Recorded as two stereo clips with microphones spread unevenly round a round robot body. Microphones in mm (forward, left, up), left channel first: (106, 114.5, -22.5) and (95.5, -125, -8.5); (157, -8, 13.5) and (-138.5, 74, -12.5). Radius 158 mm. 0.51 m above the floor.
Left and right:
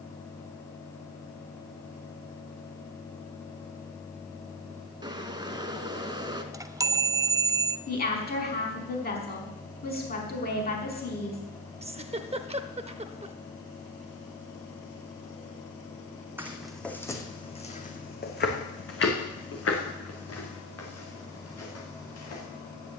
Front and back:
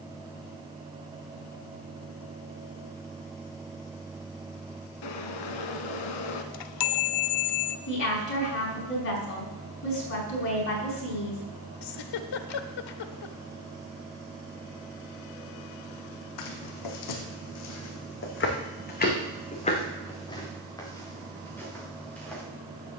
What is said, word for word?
The after half of the vessel was swept away by the seas.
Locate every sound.
5.0 s boiling: 20° right, 1.3 m
6.5 s a chime: 15° right, 0.5 m
7.9 s a woman speaking: 35° left, 5 m
11.8 s a giggle: 25° right, 1.0 m
16.4 s footsteps: 10° right, 2 m; by 22.4 s 70° left, 5.5 m